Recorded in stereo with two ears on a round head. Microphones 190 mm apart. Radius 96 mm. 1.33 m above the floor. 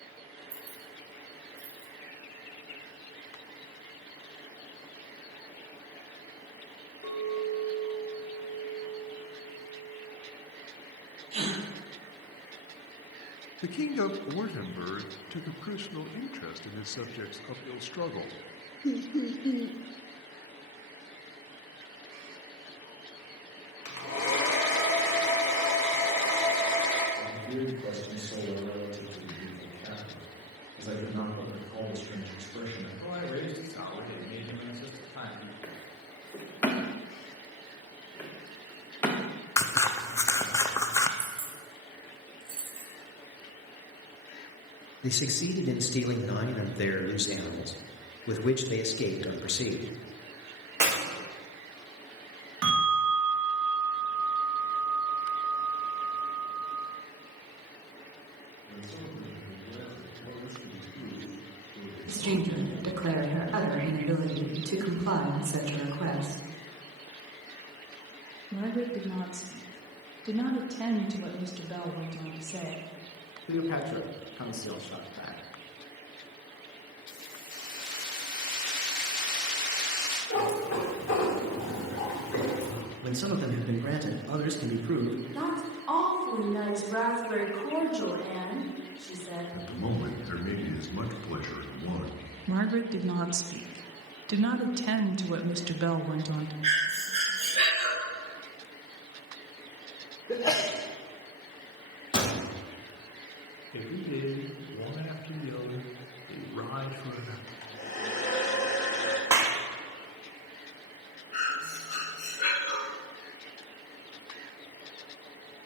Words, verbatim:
The King of Ortenburg took a personal interest in his subject's uphill struggle. Weird question solo relative to the beautiful Catherine, as I could not but recall the strange expression that, though I raised it solid, it made him insist a time. They succeeded in stealing nine of their loose animals, with which they escaped unperceived. The stranger declared her utter inability to comply with such a request. Margaret did not, did not attend to what Mister Bell went on to say. Cleopatra, Conseil shot back. When some of them have been granted, others can be proved. That's awfully nice raspberry cordial, Anne, she said. At the moment, there may be as much pleasure in one. Margaret did not speak, did not attend to what Mister Bell went on to say. Every day, one after the other, they ride for another.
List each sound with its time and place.
0.5 s keys jangling: 75° right (ahead or behind), 2 m; by 1.9 s 80° right, 1.6 m
7.0 s a clink: 45° left (ahead or behind), 2.5 m
11.3 s a gasp: 30° right (ahead or behind), 1.0 m
13.6 s a man speaking: 70° left (ahead or behind), 0.5 m
18.8 s laughter: 20° left (ahead or behind), 0.5 m
23.9 s a hair dryer: 85° left, 1.9 m
27.2 s a man speaking: 30° right (ahead or behind), 2.5 m
33.0 s a man speaking: 80° left, 1.3 m
35.6 s a drawer: 10° left (ahead or behind), 0.9 m
39.6 s scissors: 15° left (ahead or behind), 0.5 m
41.2 s keys jangling: 25° right (ahead or behind), 1.1 m
45.0 s a man speaking: 55° left (ahead or behind), 0.8 m
50.8 s a clap: 10° right (ahead or behind), 3.5 m
52.6 s a bell: 70° right (ahead or behind), 1.5 m
58.7 s a man speaking: 45° left (ahead or behind), 2.5 m
62.1 s a woman speaking: 75° right (ahead or behind), 1.6 m
68.5 s a woman speaking: centre (ahead or behind), 0.8 m
73.5 s a man speaking: 70° left (ahead or behind), 1.1 m
77.1 s keys jangling: 40° left (ahead or behind), 1.6 m
80.3 s a cat meowing: 60° left (ahead or behind), 2 m
83.0 s a man speaking: 60° right (ahead or behind), 0.9 m
85.3 s a woman speaking: centre (ahead or behind), 2.5 m
89.5 s a man speaking: 65° left (ahead or behind), 1.1 m
92.5 s a woman speaking: 65° right (ahead or behind), 0.7 m
96.6 s breathing: 30° right (ahead or behind), 2.5 m
100.3 s a sneeze: 15° left (ahead or behind), 1.4 m
102.1 s a pop: 25° left (ahead or behind), 1.8 m
103.7 s a man speaking: 75° left (ahead or behind), 0.9 m
107.5 s a hair dryer: 35° left (ahead or behind), 1.2 m
109.3 s a clap: 10° right (ahead or behind), 1.3 m
111.3 s breathing: 35° left (ahead or behind), 1.2 m